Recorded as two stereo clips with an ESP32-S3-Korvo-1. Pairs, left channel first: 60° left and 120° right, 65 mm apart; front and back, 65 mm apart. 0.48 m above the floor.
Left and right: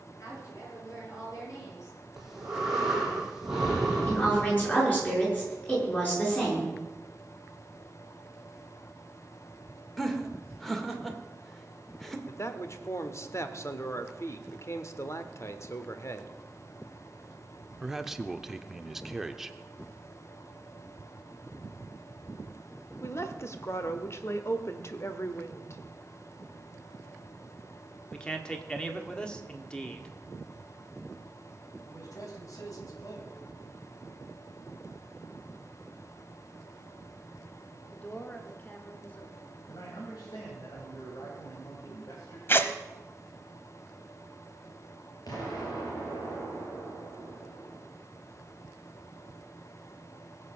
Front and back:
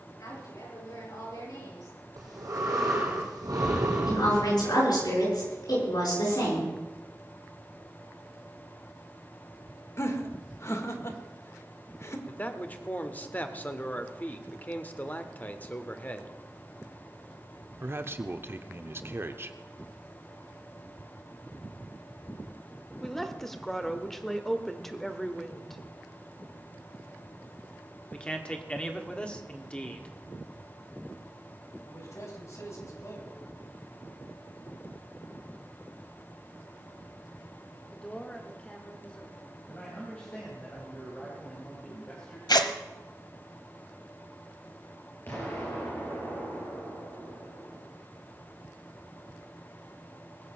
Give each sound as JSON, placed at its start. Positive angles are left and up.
{"t": 0.2, "sound": "a woman speaking", "azimuth_deg": 25, "distance_m": 9.5}
{"t": 2.2, "sound": "breathing", "azimuth_deg": 155, "distance_m": 4.5}
{"t": 4.1, "sound": "a woman speaking", "azimuth_deg": -5, "distance_m": 7.0}
{"t": 10.0, "sound": "laughter", "azimuth_deg": -25, "distance_m": 1.7}
{"t": 12.3, "sound": "a man speaking", "azimuth_deg": 55, "distance_m": 1.1}
{"t": 17.8, "sound": "a man speaking", "azimuth_deg": 155, "distance_m": 0.8}
{"t": 23.0, "sound": "a woman speaking", "azimuth_deg": 85, "distance_m": 1.3}
{"t": 28.1, "sound": "a man speaking", "azimuth_deg": 25, "distance_m": 1.3}
{"t": 31.9, "sound": "a man speaking", "azimuth_deg": 40, "distance_m": 3.5}
{"t": 37.9, "sound": "a woman speaking", "azimuth_deg": 50, "distance_m": 1.3}
{"t": 39.7, "sound": "a man speaking", "azimuth_deg": 65, "distance_m": 3.0}
{"t": 42.5, "sound": "tearing paper", "azimuth_deg": 5, "distance_m": 1.0}
{"t": 45.3, "sound": "an explosion", "azimuth_deg": 55, "distance_m": 4.5}